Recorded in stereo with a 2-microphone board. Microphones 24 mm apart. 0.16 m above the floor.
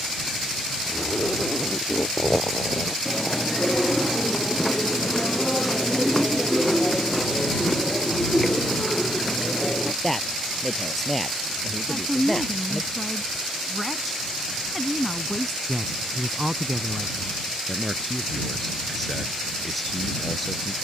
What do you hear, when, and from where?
0.9 s a zipper: 65° left (ahead or behind)
3.0 s chewing: 15° left (ahead or behind)
10.0 s a man speaking: 5° left (ahead or behind)
11.9 s a woman speaking: centre (ahead or behind)
15.7 s a man speaking: 20° right (ahead or behind)
17.7 s a man speaking: 10° left (ahead or behind)